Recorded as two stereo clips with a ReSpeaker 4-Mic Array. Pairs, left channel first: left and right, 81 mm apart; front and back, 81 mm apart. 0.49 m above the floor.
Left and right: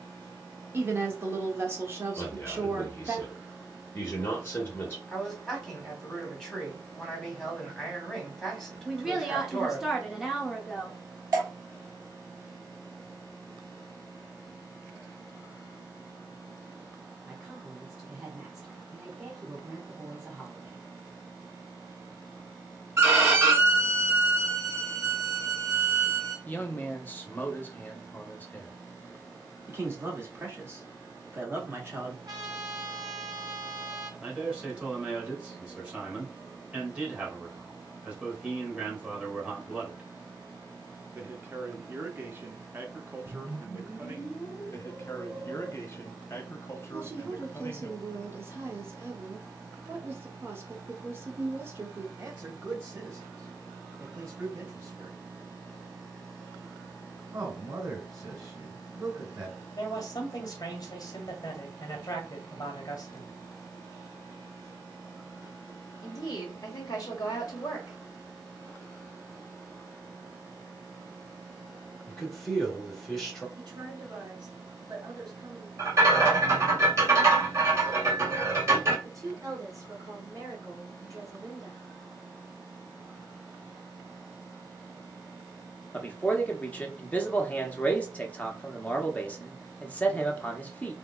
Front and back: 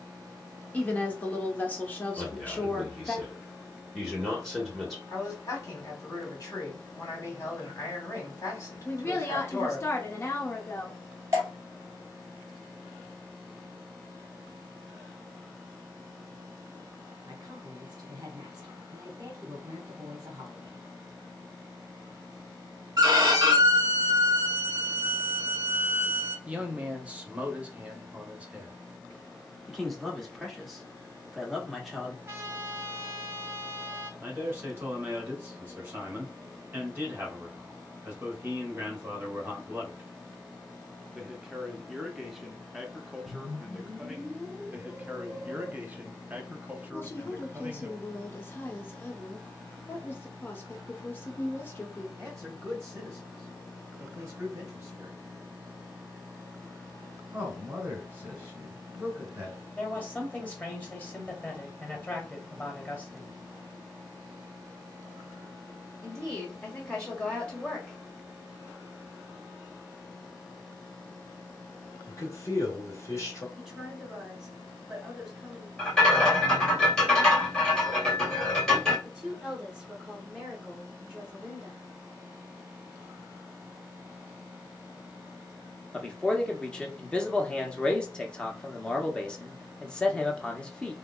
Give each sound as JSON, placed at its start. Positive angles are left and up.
{"t": 0.7, "sound": "a woman speaking", "azimuth_deg": -55, "distance_m": 1.0}
{"t": 2.2, "sound": "a man speaking", "azimuth_deg": 85, "distance_m": 1.1}
{"t": 5.1, "sound": "a man speaking", "azimuth_deg": 15, "distance_m": 1.9}
{"t": 8.8, "sound": "a woman speaking", "azimuth_deg": -10, "distance_m": 0.8}
{"t": 11.3, "sound": "dripping", "azimuth_deg": -130, "distance_m": 2.0}
{"t": 17.2, "sound": "a woman speaking", "azimuth_deg": -155, "distance_m": 1.4}
{"t": 23.0, "sound": "a violin", "azimuth_deg": -150, "distance_m": 1.5}
{"t": 26.4, "sound": "a man speaking", "azimuth_deg": 125, "distance_m": 0.9}
{"t": 29.7, "sound": "a man speaking", "azimuth_deg": -90, "distance_m": 1.2}
{"t": 32.2, "sound": "a trumpet", "azimuth_deg": -125, "distance_m": 1.3}
{"t": 34.2, "sound": "a man speaking", "azimuth_deg": -145, "distance_m": 1.4}
{"t": 41.1, "sound": "a man speaking", "azimuth_deg": -100, "distance_m": 0.7}
{"t": 43.3, "sound": "a whoosh", "azimuth_deg": 75, "distance_m": 0.7}
{"t": 44.7, "sound": "a man speaking", "azimuth_deg": 120, "distance_m": 0.8}
{"t": 46.9, "sound": "a woman speaking", "azimuth_deg": -50, "distance_m": 0.9}
{"t": 52.2, "sound": "a man speaking", "azimuth_deg": -125, "distance_m": 2.0}
{"t": 57.3, "sound": "a man speaking", "azimuth_deg": -125, "distance_m": 2.5}
{"t": 59.8, "sound": "a man speaking", "azimuth_deg": 65, "distance_m": 1.4}
{"t": 66.0, "sound": "a woman speaking", "azimuth_deg": 75, "distance_m": 1.2}
{"t": 72.1, "sound": "a man speaking", "azimuth_deg": 10, "distance_m": 1.5}
{"t": 73.6, "sound": "a woman speaking", "azimuth_deg": -95, "distance_m": 1.9}
{"t": 75.8, "sound": "a rattle", "azimuth_deg": -80, "distance_m": 1.6}
{"t": 79.0, "sound": "a woman speaking", "azimuth_deg": -105, "distance_m": 1.7}
{"t": 85.9, "sound": "a man speaking", "azimuth_deg": 60, "distance_m": 0.7}